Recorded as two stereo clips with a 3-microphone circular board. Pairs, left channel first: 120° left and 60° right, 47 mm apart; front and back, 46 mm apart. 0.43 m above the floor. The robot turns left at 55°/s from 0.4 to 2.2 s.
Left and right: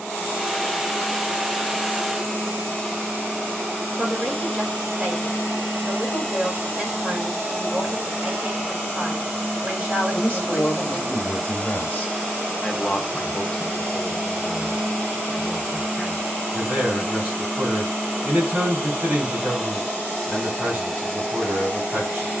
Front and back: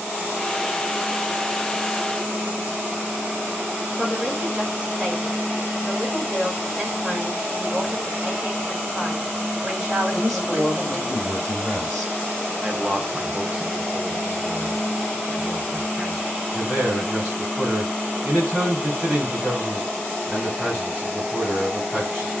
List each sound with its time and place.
4.0 s a woman speaking: 110° right, 2.0 m
10.1 s a man speaking: 85° left, 1.2 m
12.6 s a man speaking: 150° left, 0.7 m
16.5 s a man speaking: 90° right, 1.9 m